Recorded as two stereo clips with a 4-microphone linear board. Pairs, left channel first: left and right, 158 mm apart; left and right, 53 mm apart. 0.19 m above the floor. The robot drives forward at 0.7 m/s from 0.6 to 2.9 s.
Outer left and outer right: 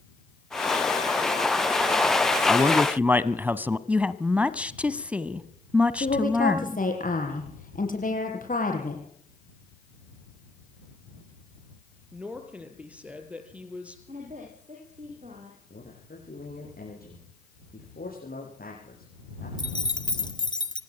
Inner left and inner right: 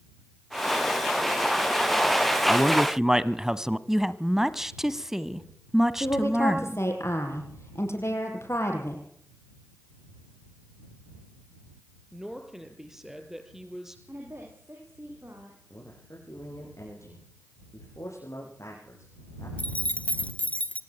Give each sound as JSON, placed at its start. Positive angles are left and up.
{"t": 2.5, "sound": "a man speaking", "side_deg": -10, "distance_m": 1.2}
{"t": 3.9, "sound": "a woman speaking", "side_deg": -10, "distance_m": 1.2}
{"t": 6.0, "sound": "a woman speaking", "side_deg": 60, "distance_m": 8.0}
{"t": 12.1, "sound": "a woman speaking", "side_deg": -10, "distance_m": 5.0}
{"t": 14.1, "sound": "a woman speaking", "side_deg": -50, "distance_m": 8.0}
{"t": 15.7, "sound": "a man speaking", "side_deg": 70, "distance_m": 8.5}
{"t": 19.6, "sound": "keys jangling", "side_deg": 30, "distance_m": 2.0}